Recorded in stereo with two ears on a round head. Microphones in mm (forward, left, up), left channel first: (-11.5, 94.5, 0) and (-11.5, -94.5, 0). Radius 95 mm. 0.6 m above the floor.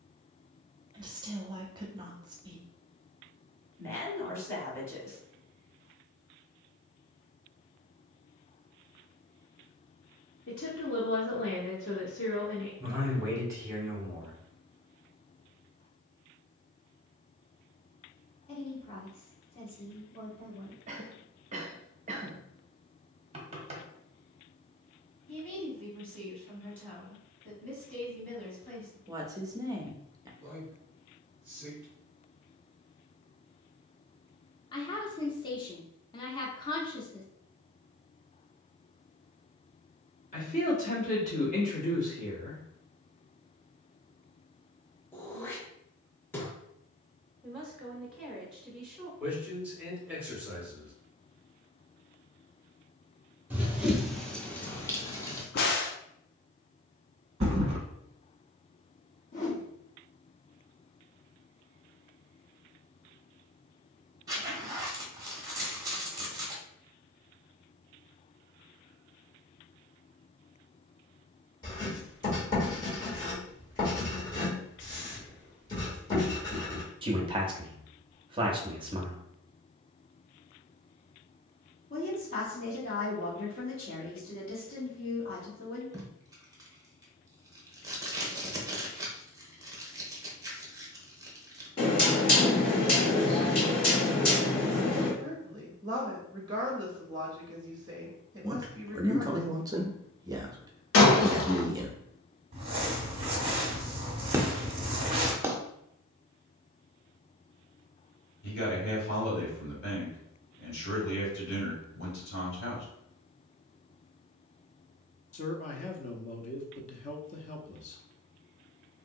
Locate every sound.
0.9 s a woman speaking: 20° right (ahead or behind), 0.7 m
3.8 s a woman speaking: 15° left (ahead or behind), 1.1 m
10.5 s a woman speaking: 50° left (ahead or behind), 0.9 m
12.8 s a man speaking: 20° right (ahead or behind), 1.8 m
18.5 s a woman speaking: 30° left (ahead or behind), 1.9 m
20.9 s a cough: 35° right (ahead or behind), 0.6 m
23.3 s knocking: 30° right (ahead or behind), 0.9 m
25.3 s a woman speaking: 5° left (ahead or behind), 1.2 m
29.1 s a woman speaking: 15° right (ahead or behind), 0.6 m
30.4 s a man speaking: 5° right (ahead or behind), 1.0 m
34.7 s a woman speaking: 20° left (ahead or behind), 0.6 m
40.3 s a man speaking: 35° left (ahead or behind), 1.2 m
45.1 s throat clearing: 10° left (ahead or behind), 0.8 m
47.4 s a woman speaking: centre (ahead or behind), 0.8 m
49.2 s a man speaking: 5° right (ahead or behind), 1.5 m
53.5 s running footsteps: 10° right (ahead or behind), 0.6 m; by 55.4 s 15° left (ahead or behind), 0.8 m
55.5 s a crack: 50° left (ahead or behind), 0.6 m
57.4 s a thud: 30° right (ahead or behind), 1.1 m
59.3 s a whoosh: 40° left (ahead or behind), 0.9 m
64.3 s a zipper: 15° right (ahead or behind), 1.0 m
71.6 s writing: 20° left (ahead or behind), 2.0 m
77.0 s a man speaking: 25° right (ahead or behind), 0.7 m
81.9 s a woman speaking: 45° left (ahead or behind), 1.4 m
85.9 s tape being pulled: 15° right (ahead or behind), 0.9 m
91.8 s knocking: 25° left (ahead or behind), 1.7 m
95.2 s a woman speaking: 20° right (ahead or behind), 0.8 m
98.4 s a man speaking: 20° right (ahead or behind), 0.5 m
100.9 s breaking glass: 70° left (ahead or behind), 1.1 m
102.5 s crumpling: 30° right (ahead or behind), 0.7 m
104.3 s an explosion: 15° right (ahead or behind), 0.5 m
108.4 s a man speaking: 55° left (ahead or behind), 1.9 m
115.3 s a man speaking: 35° left (ahead or behind), 0.6 m